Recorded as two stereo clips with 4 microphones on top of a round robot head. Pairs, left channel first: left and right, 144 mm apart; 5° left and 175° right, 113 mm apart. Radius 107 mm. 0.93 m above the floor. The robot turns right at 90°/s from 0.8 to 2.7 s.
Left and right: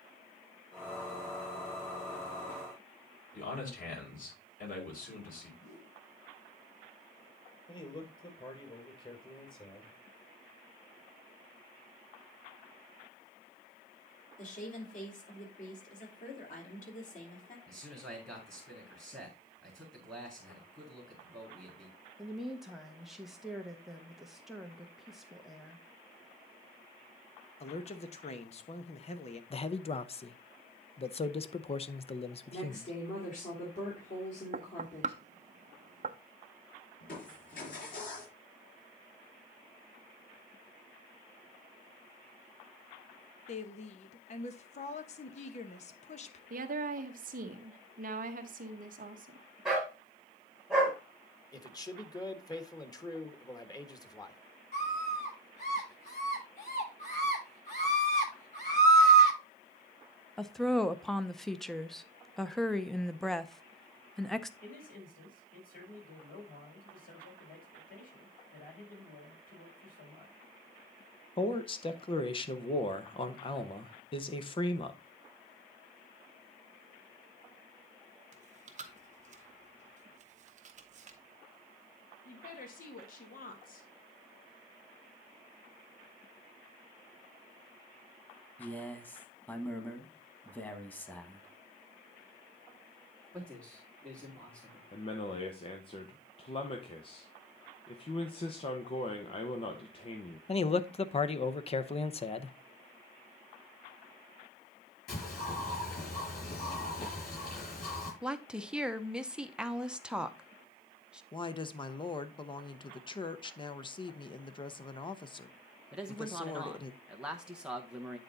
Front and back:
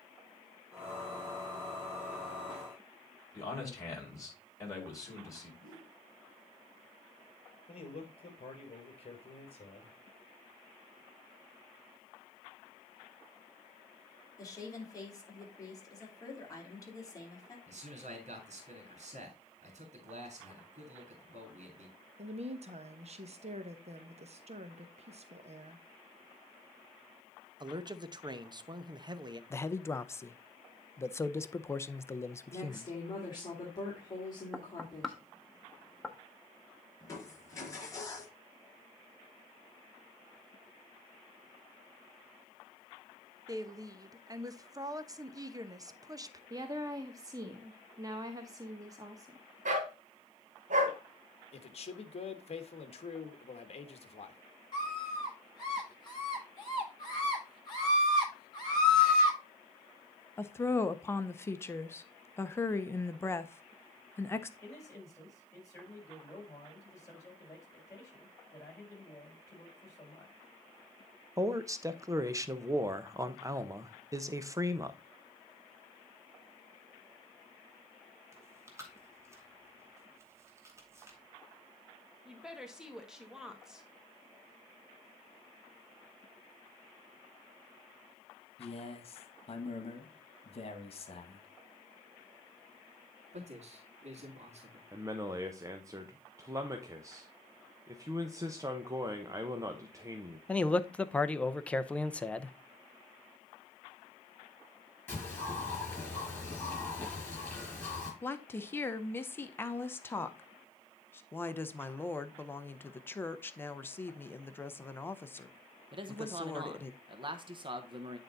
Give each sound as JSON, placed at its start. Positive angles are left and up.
{"t": 3.3, "sound": "a man speaking", "azimuth_deg": 65, "distance_m": 4.5}
{"t": 5.6, "sound": "a whoosh", "azimuth_deg": 55, "distance_m": 5.0}
{"t": 7.7, "sound": "a man speaking", "azimuth_deg": 35, "distance_m": 3.5}
{"t": 14.4, "sound": "a woman speaking", "azimuth_deg": 65, "distance_m": 3.5}
{"t": 17.7, "sound": "a man speaking", "azimuth_deg": 175, "distance_m": 3.0}
{"t": 22.2, "sound": "a woman speaking", "azimuth_deg": 180, "distance_m": 1.1}
{"t": 27.6, "sound": "a man speaking", "azimuth_deg": 135, "distance_m": 0.9}
{"t": 29.5, "sound": "a man speaking", "azimuth_deg": 65, "distance_m": 0.6}
{"t": 32.5, "sound": "a woman speaking", "azimuth_deg": 55, "distance_m": 2.5}
{"t": 34.5, "sound": "knocking", "azimuth_deg": -80, "distance_m": 0.6}
{"t": 37.0, "sound": "crushing", "azimuth_deg": 65, "distance_m": 4.0}
{"t": 43.5, "sound": "a woman speaking", "azimuth_deg": 125, "distance_m": 0.9}
{"t": 46.5, "sound": "a woman speaking", "azimuth_deg": -115, "distance_m": 1.0}
{"t": 49.6, "sound": "a dog barking", "azimuth_deg": -175, "distance_m": 2.5}
{"t": 51.5, "sound": "a man speaking", "azimuth_deg": 25, "distance_m": 1.4}
{"t": 54.7, "sound": "a scream", "azimuth_deg": 55, "distance_m": 6.0}
{"t": 60.4, "sound": "a woman speaking", "azimuth_deg": 5, "distance_m": 0.7}
{"t": 64.6, "sound": "a man speaking", "azimuth_deg": 65, "distance_m": 5.0}
{"t": 71.4, "sound": "a man speaking", "azimuth_deg": 130, "distance_m": 0.9}
{"t": 78.3, "sound": "chewing", "azimuth_deg": -110, "distance_m": 1.1}
{"t": 82.2, "sound": "a woman speaking", "azimuth_deg": 100, "distance_m": 1.6}
{"t": 88.6, "sound": "a man speaking", "azimuth_deg": 15, "distance_m": 1.6}
{"t": 93.3, "sound": "a man speaking", "azimuth_deg": 175, "distance_m": 2.5}
{"t": 94.9, "sound": "a man speaking", "azimuth_deg": 130, "distance_m": 0.9}
{"t": 100.5, "sound": "a man speaking", "azimuth_deg": 80, "distance_m": 0.7}
{"t": 105.1, "sound": "a bird", "azimuth_deg": 75, "distance_m": 5.5}
{"t": 108.2, "sound": "a woman speaking", "azimuth_deg": -20, "distance_m": 0.8}
{"t": 111.3, "sound": "a woman speaking", "azimuth_deg": 65, "distance_m": 0.8}
{"t": 115.9, "sound": "a man speaking", "azimuth_deg": -170, "distance_m": 0.9}